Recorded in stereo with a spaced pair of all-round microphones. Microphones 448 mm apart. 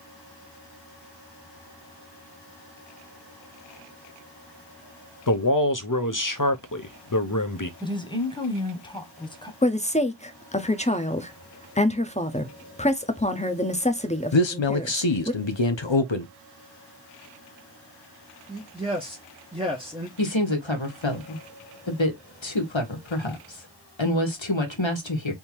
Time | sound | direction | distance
5.3 | a man speaking | 45° left (ahead or behind) | 0.8 m
7.8 | a woman speaking | 10° left (ahead or behind) | 1.2 m
9.6 | a woman speaking | 15° left (ahead or behind) | 0.8 m
14.3 | a man speaking | 75° left (ahead or behind) | 0.5 m
18.5 | a man speaking | 10° right (ahead or behind) | 0.9 m
20.2 | a woman speaking | 85° left | 1.6 m